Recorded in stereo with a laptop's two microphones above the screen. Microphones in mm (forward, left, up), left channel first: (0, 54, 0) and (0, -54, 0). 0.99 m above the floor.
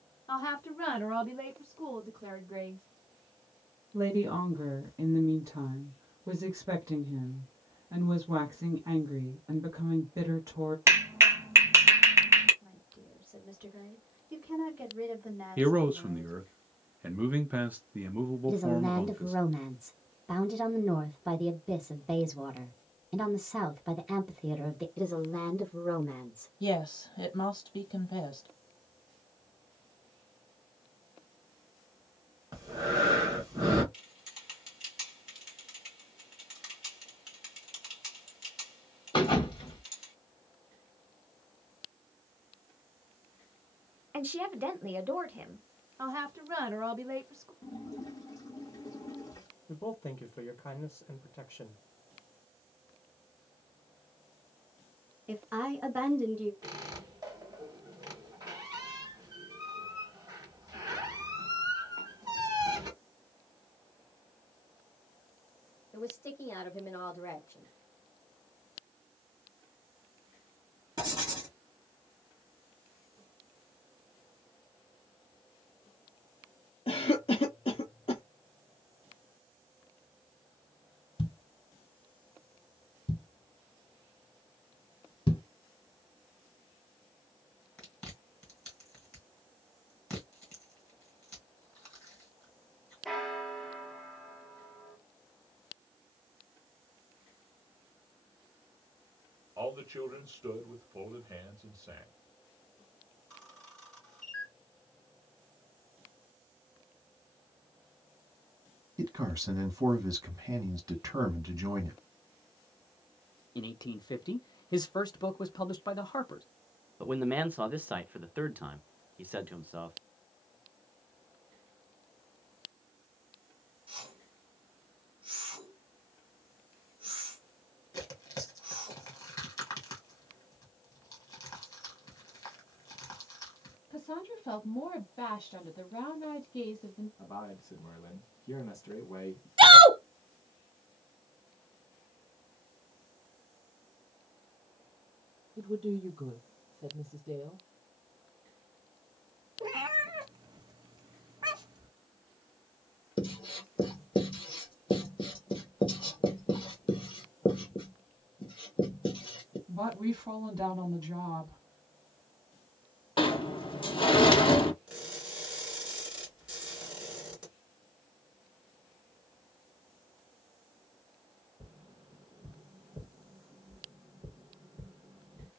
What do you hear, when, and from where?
0.3 s a woman speaking: 45° left (ahead or behind), 0.6 m; by 2.8 s 40° right (ahead or behind), 1.5 m
3.9 s a woman speaking: 30° right (ahead or behind), 0.9 m
10.9 s a clap: 25° right (ahead or behind), 0.5 m
12.6 s a woman speaking: 20° right (ahead or behind), 1.6 m
15.6 s a man speaking: 15° right (ahead or behind), 0.5 m
18.5 s a woman speaking: 5° right (ahead or behind), 0.7 m
25.0 s a woman speaking: 15° left (ahead or behind), 1.2 m
26.6 s a woman speaking: 45° left (ahead or behind), 1.0 m
32.5 s breathing: 35° right (ahead or behind), 0.9 m
33.9 s typing on a keyboard: 5° right (ahead or behind), 1.5 m
39.1 s a thud: 50° left (ahead or behind), 0.8 m
44.1 s a woman speaking: 20° right (ahead or behind), 0.8 m
46.0 s a woman speaking: 30° right (ahead or behind), 0.5 m
47.6 s a splash: 35° left (ahead or behind), 0.7 m
49.7 s a man speaking: 30° left (ahead or behind), 0.6 m
55.3 s a woman speaking: 20° right (ahead or behind), 0.9 m
56.6 s a squeak: 40° right (ahead or behind), 1.1 m
65.9 s a woman speaking: 25° left (ahead or behind), 1.0 m
71.0 s writing: 40° right (ahead or behind), 1.9 m
76.9 s a cough: 55° left (ahead or behind), 0.5 m
81.2 s a thud: 55° left (ahead or behind), 1.0 m
87.8 s chewing: 10° left (ahead or behind), 1.8 m
93.0 s a bell: centre (ahead or behind), 0.6 m
99.6 s a man speaking: 30° right (ahead or behind), 1.1 m
103.3 s a camera shutter: 5° left (ahead or behind), 1.8 m
109.0 s a man speaking: 35° right (ahead or behind), 1.3 m
113.5 s a man speaking: 40° left (ahead or behind), 0.5 m
117.0 s a man speaking: 15° right (ahead or behind), 0.6 m
123.9 s a whoosh: 55° right (ahead or behind), 0.6 m
127.9 s tearing paper: 35° left (ahead or behind), 1.0 m
133.9 s a woman speaking: 40° left (ahead or behind), 1.0 m
137.2 s a man speaking: 35° left (ahead or behind), 1.1 m
139.6 s a shout: 55° right (ahead or behind), 0.6 m
145.6 s a woman speaking: 65° right (ahead or behind), 1.0 m
149.6 s a cat meowing: 40° right (ahead or behind), 0.5 m
153.2 s writing: 55° left (ahead or behind), 0.7 m
159.7 s a woman speaking: 40° right (ahead or behind), 1.8 m
163.2 s a sliding door: 50° left (ahead or behind), 0.6 m
164.9 s crushing: 10° right (ahead or behind), 1.5 m
171.6 s tapping: 45° right (ahead or behind), 1.2 m